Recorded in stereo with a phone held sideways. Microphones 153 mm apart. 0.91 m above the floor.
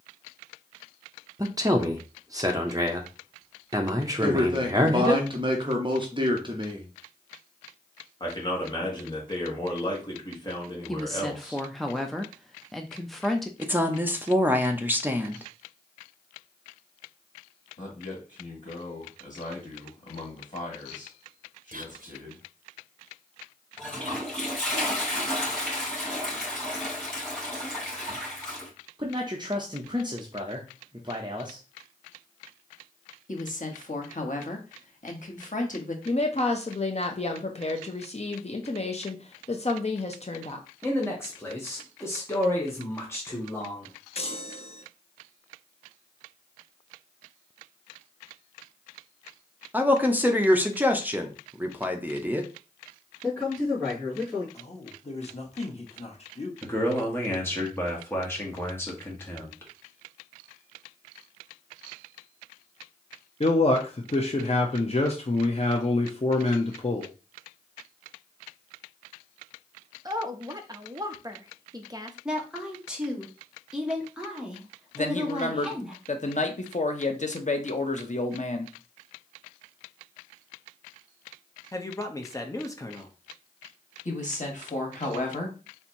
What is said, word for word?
"But tell me," said Andrea, "am I to remain Everything bareheaded?" combined to make her most dear to me. I cannot imagine that they are more likely to be found He anywhere was sent else. for, however, and confronted. It's on this floor, I understand. Not yet can you go, as I do, among the fires, she hesitated. "Put not your trust in princes, brother," replied Alice. He was sent for, however, and confronted with. "You may possibly not be unprepared to receive the intimation that something has turned up. In the next place, the story is much too long." "I will consider your suggestion," replied the idiot. There come to the writer literally. "Oh, there is nothing he cannot do." The girl only answered by a flashing glance of contempt. "Ill luck that this should happen just when we have only four men to pull." "Oh, what a whopper," he gasped. "Now I too, even I." Then he remembered hen. that the night before he had disobeyed the orders of the old man. "Have you brought me sad news, Colonel?" He was sent for, however,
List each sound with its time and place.
1.4 s a man speaking: 25° right (ahead or behind), 0.6 m
4.2 s a man speaking: 35° right (ahead or behind), 0.8 m
8.2 s a man speaking: 30° left (ahead or behind), 1.6 m
10.9 s a woman speaking: centre (ahead or behind), 0.5 m
13.6 s a woman speaking: 15° right (ahead or behind), 0.6 m
17.8 s a man speaking: 55° left (ahead or behind), 1.7 m
21.7 s whispering: 60° right (ahead or behind), 0.8 m
23.8 s a toilet flushing: centre (ahead or behind), 3.5 m
29.0 s a man speaking: 30° right (ahead or behind), 0.6 m
33.3 s a woman speaking: 60° left (ahead or behind), 1.1 m
36.0 s a woman speaking: 45° left (ahead or behind), 0.7 m
40.8 s a man speaking: 15° left (ahead or behind), 1.0 m
44.1 s a chime: 40° left (ahead or behind), 0.6 m
49.7 s a man speaking: 10° right (ahead or behind), 0.6 m
53.2 s a man speaking: 15° left (ahead or behind), 2.5 m
54.5 s a man speaking: 45° left (ahead or behind), 0.9 m
56.6 s a man speaking: 15° left (ahead or behind), 1.6 m
63.4 s a man speaking: 45° left (ahead or behind), 0.7 m
70.0 s a woman speaking: 25° right (ahead or behind), 0.7 m
72.2 s a woman speaking: 5° right (ahead or behind), 1.2 m
75.0 s a man speaking: 55° left (ahead or behind), 0.7 m
81.7 s a man speaking: 20° left (ahead or behind), 0.7 m
84.0 s a woman speaking: 55° left (ahead or behind), 1.5 m